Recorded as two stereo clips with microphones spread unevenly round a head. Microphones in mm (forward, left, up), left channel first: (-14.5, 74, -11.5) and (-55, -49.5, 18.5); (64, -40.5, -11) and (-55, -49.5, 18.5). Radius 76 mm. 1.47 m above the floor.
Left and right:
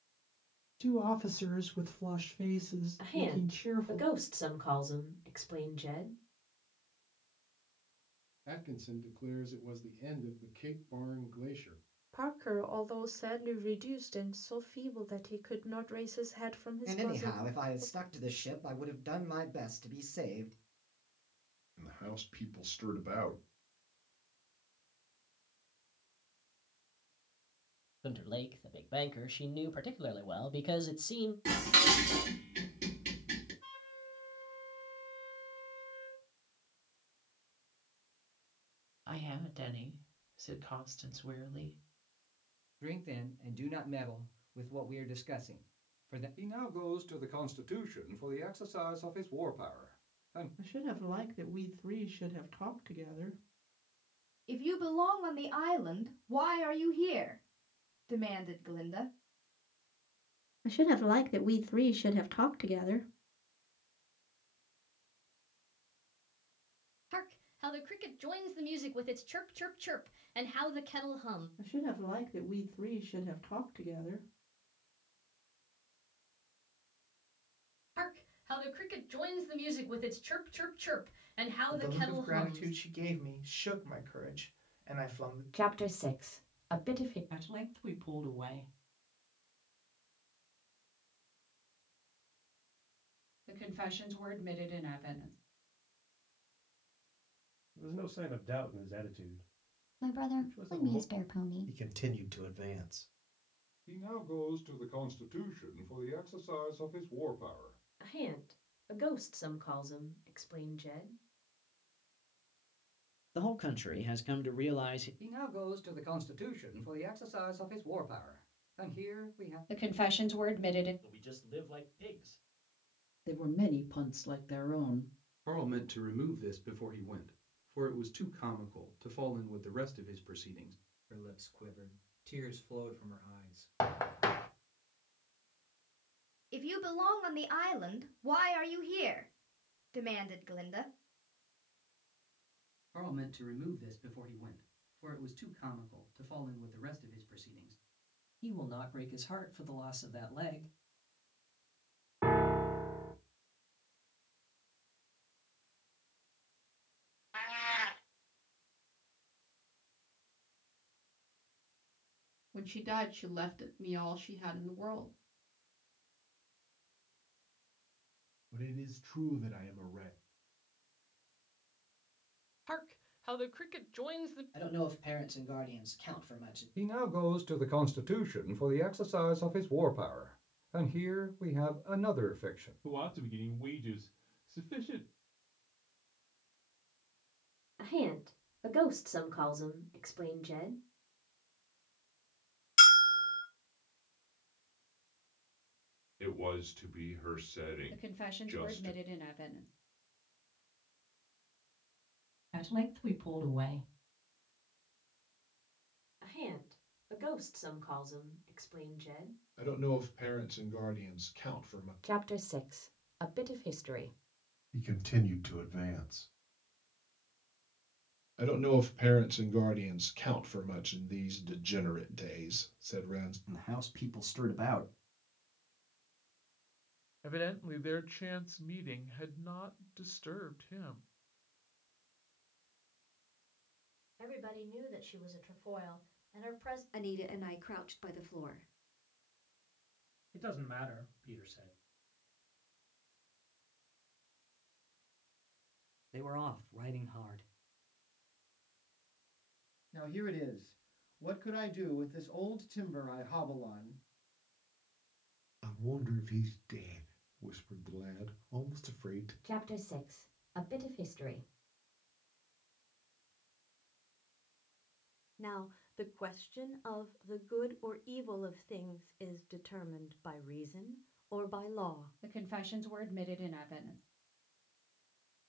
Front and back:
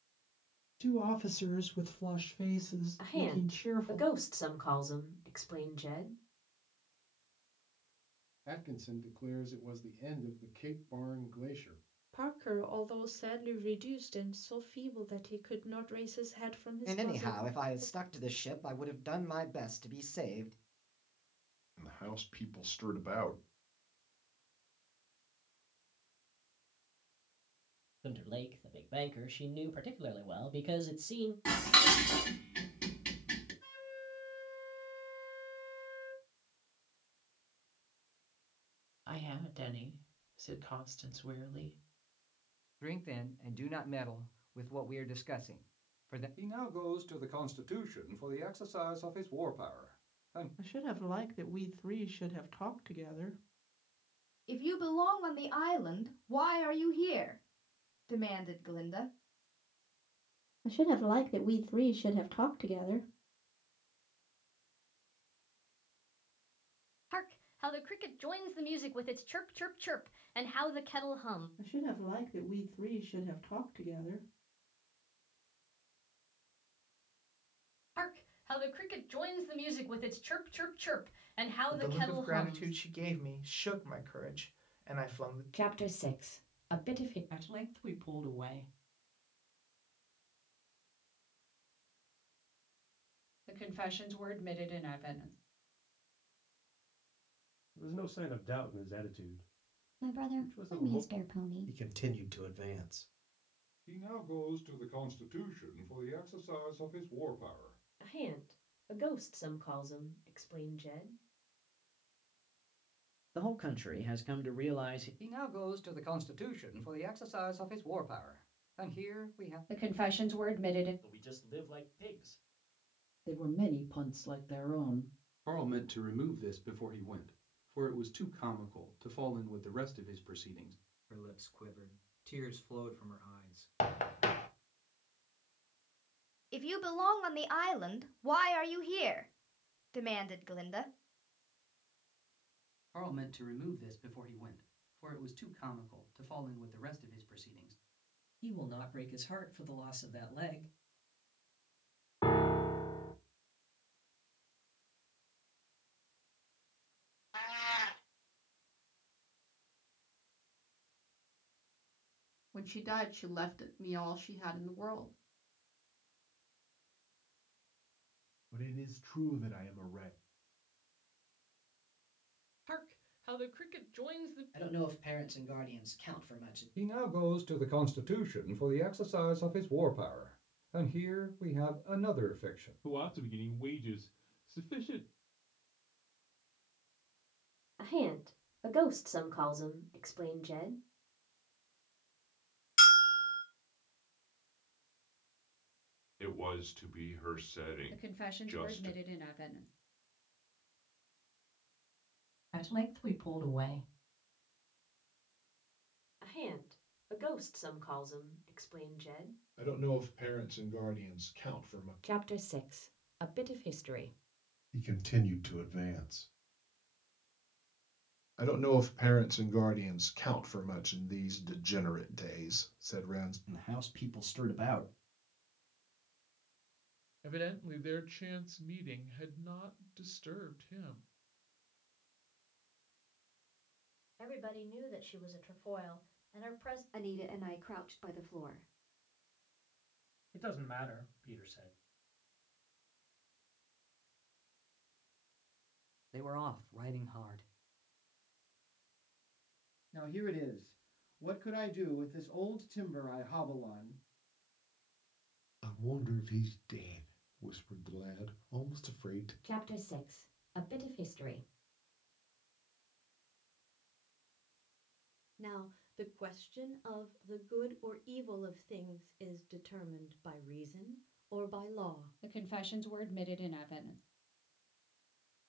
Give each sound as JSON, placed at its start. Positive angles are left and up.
{"t": 0.8, "sound": "a woman speaking", "azimuth_deg": 25, "distance_m": 0.9}
{"t": 3.0, "sound": "a woman speaking", "azimuth_deg": -65, "distance_m": 1.8}
{"t": 8.5, "sound": "a man speaking", "azimuth_deg": -110, "distance_m": 1.1}
{"t": 12.1, "sound": "a woman speaking", "azimuth_deg": -165, "distance_m": 0.7}
{"t": 16.9, "sound": "a man speaking", "azimuth_deg": -80, "distance_m": 1.0}
{"t": 21.8, "sound": "a man speaking", "azimuth_deg": -75, "distance_m": 1.2}
{"t": 28.0, "sound": "a man speaking", "azimuth_deg": 130, "distance_m": 0.7}
{"t": 31.4, "sound": "dishes clattering", "azimuth_deg": -80, "distance_m": 1.9}
{"t": 33.6, "sound": "a flute", "azimuth_deg": -70, "distance_m": 2.0}
{"t": 39.1, "sound": "a woman speaking", "azimuth_deg": -140, "distance_m": 1.2}
{"t": 42.8, "sound": "a man speaking", "azimuth_deg": -80, "distance_m": 0.8}
{"t": 46.4, "sound": "a man speaking", "azimuth_deg": -115, "distance_m": 1.1}
{"t": 50.6, "sound": "a woman speaking", "azimuth_deg": -80, "distance_m": 0.8}
{"t": 54.5, "sound": "a woman speaking", "azimuth_deg": -50, "distance_m": 1.0}
{"t": 60.6, "sound": "a woman speaking", "azimuth_deg": 70, "distance_m": 0.6}
{"t": 67.1, "sound": "a woman speaking", "azimuth_deg": -75, "distance_m": 0.8}
{"t": 71.6, "sound": "a woman speaking", "azimuth_deg": 25, "distance_m": 0.9}
{"t": 78.0, "sound": "a woman speaking", "azimuth_deg": -70, "distance_m": 2.0}
{"t": 81.7, "sound": "a man speaking", "azimuth_deg": -95, "distance_m": 1.4}
{"t": 85.5, "sound": "a woman speaking", "azimuth_deg": -20, "distance_m": 1.2}
{"t": 87.3, "sound": "a woman speaking", "azimuth_deg": -145, "distance_m": 1.3}
{"t": 93.5, "sound": "a woman speaking", "azimuth_deg": -75, "distance_m": 1.8}
{"t": 97.8, "sound": "a man speaking", "azimuth_deg": -55, "distance_m": 0.7}
{"t": 100.0, "sound": "a woman speaking", "azimuth_deg": 135, "distance_m": 0.8}
{"t": 101.7, "sound": "a man speaking", "azimuth_deg": -140, "distance_m": 1.0}
{"t": 103.9, "sound": "a man speaking", "azimuth_deg": 10, "distance_m": 1.3}
{"t": 108.0, "sound": "a woman speaking", "azimuth_deg": 50, "distance_m": 1.0}
{"t": 113.3, "sound": "a man speaking", "azimuth_deg": 100, "distance_m": 0.6}
{"t": 115.2, "sound": "a man speaking", "azimuth_deg": -90, "distance_m": 1.3}
{"t": 119.7, "sound": "a woman speaking", "azimuth_deg": 100, "distance_m": 1.0}
{"t": 121.0, "sound": "a man speaking", "azimuth_deg": -60, "distance_m": 1.9}
{"t": 123.3, "sound": "a woman speaking", "azimuth_deg": 65, "distance_m": 0.6}
{"t": 125.5, "sound": "a man speaking", "azimuth_deg": -125, "distance_m": 1.2}
{"t": 131.1, "sound": "a man speaking", "azimuth_deg": -70, "distance_m": 2.0}
{"t": 133.8, "sound": "knocking", "azimuth_deg": 0, "distance_m": 0.6}
{"t": 136.5, "sound": "a woman speaking", "azimuth_deg": -80, "distance_m": 0.9}
{"t": 142.9, "sound": "a man speaking", "azimuth_deg": -80, "distance_m": 1.8}
{"t": 148.4, "sound": "a man speaking", "azimuth_deg": 5, "distance_m": 1.8}
{"t": 152.2, "sound": "a piano", "azimuth_deg": -50, "distance_m": 0.5}
{"t": 157.3, "sound": "a cat meowing", "azimuth_deg": -25, "distance_m": 0.7}
{"t": 162.5, "sound": "a woman speaking", "azimuth_deg": -60, "distance_m": 1.4}
{"t": 168.5, "sound": "a man speaking", "azimuth_deg": -75, "distance_m": 0.8}
{"t": 172.7, "sound": "a woman speaking", "azimuth_deg": 155, "distance_m": 0.6}
{"t": 174.5, "sound": "a man speaking", "azimuth_deg": 10, "distance_m": 1.5}
{"t": 176.8, "sound": "a man speaking", "azimuth_deg": -165, "distance_m": 0.7}
{"t": 182.8, "sound": "a man speaking", "azimuth_deg": -50, "distance_m": 0.7}
{"t": 187.8, "sound": "a woman speaking", "azimuth_deg": -110, "distance_m": 1.1}
{"t": 192.8, "sound": "a bell", "azimuth_deg": 30, "distance_m": 0.7}
{"t": 196.2, "sound": "a man speaking", "azimuth_deg": -70, "distance_m": 1.5}
{"t": 197.9, "sound": "a woman speaking", "azimuth_deg": 25, "distance_m": 0.8}
{"t": 202.5, "sound": "a woman speaking", "azimuth_deg": -55, "distance_m": 1.8}
{"t": 206.2, "sound": "a woman speaking", "azimuth_deg": -70, "distance_m": 1.7}
{"t": 209.6, "sound": "a man speaking", "azimuth_deg": 35, "distance_m": 1.0}
{"t": 212.0, "sound": "a woman speaking", "azimuth_deg": -160, "distance_m": 0.7}
{"t": 214.7, "sound": "a man speaking", "azimuth_deg": -10, "distance_m": 1.6}
{"t": 218.4, "sound": "a man speaking", "azimuth_deg": -55, "distance_m": 1.0}
{"t": 223.5, "sound": "a man speaking", "azimuth_deg": -165, "distance_m": 0.9}
{"t": 227.2, "sound": "a woman speaking", "azimuth_deg": 145, "distance_m": 0.6}
{"t": 234.2, "sound": "a woman speaking", "azimuth_deg": -70, "distance_m": 1.9}
{"t": 236.9, "sound": "a woman speaking", "azimuth_deg": 90, "distance_m": 0.8}
{"t": 240.3, "sound": "a man speaking", "azimuth_deg": -65, "distance_m": 2.0}
{"t": 246.1, "sound": "a man speaking", "azimuth_deg": -125, "distance_m": 0.8}
{"t": 249.9, "sound": "a man speaking", "azimuth_deg": 35, "distance_m": 1.3}
{"t": 255.6, "sound": "a man speaking", "azimuth_deg": -30, "distance_m": 0.8}
{"t": 259.4, "sound": "a woman speaking", "azimuth_deg": -40, "distance_m": 1.4}
{"t": 265.4, "sound": "a woman speaking", "azimuth_deg": 150, "distance_m": 0.6}
{"t": 272.2, "sound": "a woman speaking", "azimuth_deg": -40, "distance_m": 0.8}